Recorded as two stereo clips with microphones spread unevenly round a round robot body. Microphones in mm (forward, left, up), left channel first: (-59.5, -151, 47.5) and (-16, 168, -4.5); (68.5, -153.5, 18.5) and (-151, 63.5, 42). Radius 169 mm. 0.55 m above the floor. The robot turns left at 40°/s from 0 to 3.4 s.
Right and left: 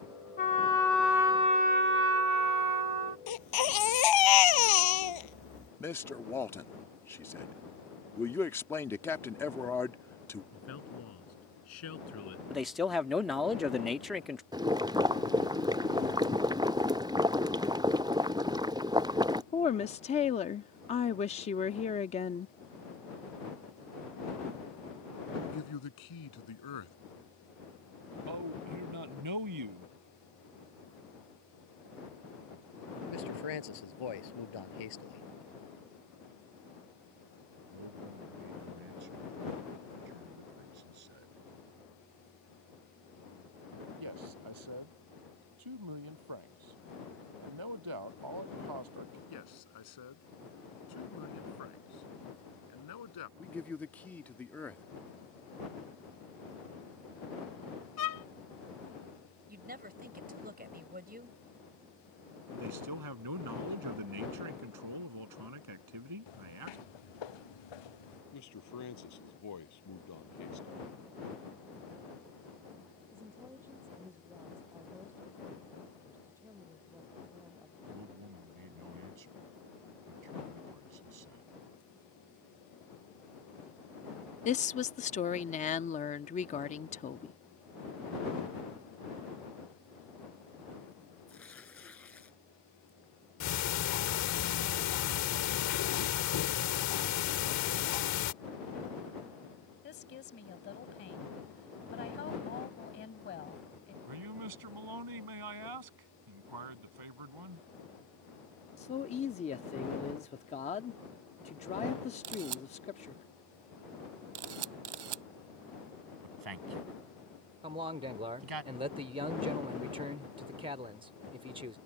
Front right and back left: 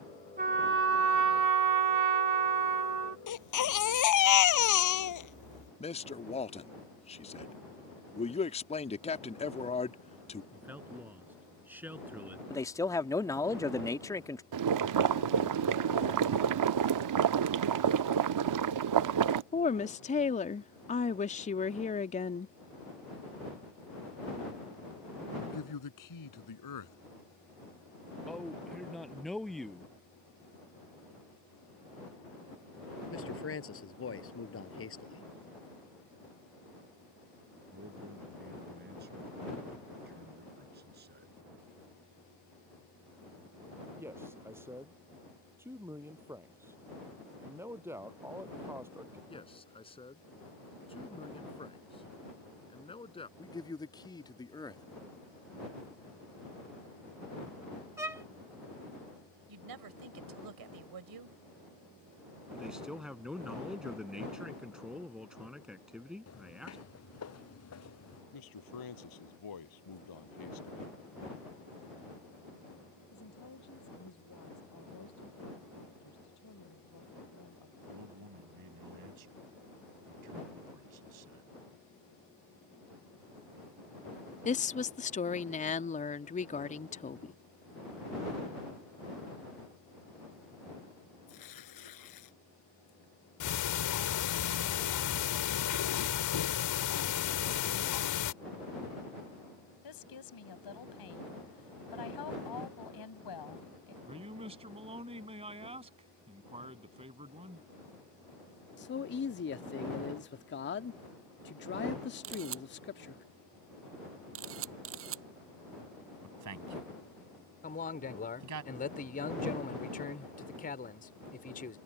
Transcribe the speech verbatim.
Mister Walton, she said, will you explain to Captain Everard to... Felt lost, shelterless. But they still have no knowledge of the nature and control. Poor Miss Taylor. I wish she were here again. I'll give you the key to the earth. No, I do not know you. Mister Francis's voice moved on hastily. Yes, I said, two million francs. No doubt all the construct. Yes, I said, two million francs. And no doubt we give you the key to the earth. You'd never think it to look at me, would you? They still have no knowledge of the nature and control of ultronic activity? I asked. Mister Francis's voice moved on hastily. His intelligence and his wants are those two factors determining what the plan of... The old woman made no answer. Returned the voice and said... This was the story Nan learned regarding Toby. Me a little pain, but I hope all will end well. Are you Mister Maloney, may I ask? Inquired the favored one. So easy a thing it is with God to dry up the streams of Scripture. Thank you. Come along, Danglars, and let the young gentleman return to the Catalans, if he chooses.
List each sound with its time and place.
0.4 s a trumpet: 160° right; by 3.2 s 85° left
3.3 s a baby crying: 65° right; by 5.7 s 75° right
5.8 s a man speaking: 5° right
10.5 s a man speaking: 140° right
12.5 s a man speaking: 15° left
14.5 s boiling: 155° left
19.5 s a woman speaking: 30° right
25.4 s a man speaking: 65° right
28.3 s a man speaking: 45° left
33.1 s a man speaking: 90° right
37.7 s a man speaking: 70° left
44.0 s a man speaking: 50° left
49.3 s a man speaking: 120° right
53.4 s a man speaking: 5° left
58.0 s a violin: 140° right
59.5 s a woman speaking: 145° left
62.5 s a man speaking: 45° left
66.3 s footsteps: 85° right
68.3 s a man speaking: 55° right
73.1 s a woman speaking: straight ahead
77.9 s a man speaking: 105° left
84.5 s a woman speaking: 35° right
91.3 s tearing paper: 10° right
93.4 s ticking: 55° right
99.8 s a woman speaking: 35° right
104.0 s a man speaking: 60° left
108.8 s a man speaking: 25° right
112.2 s a camera shutter: 80° left
116.2 s a man speaking: 95° left
117.6 s a man speaking: 15° left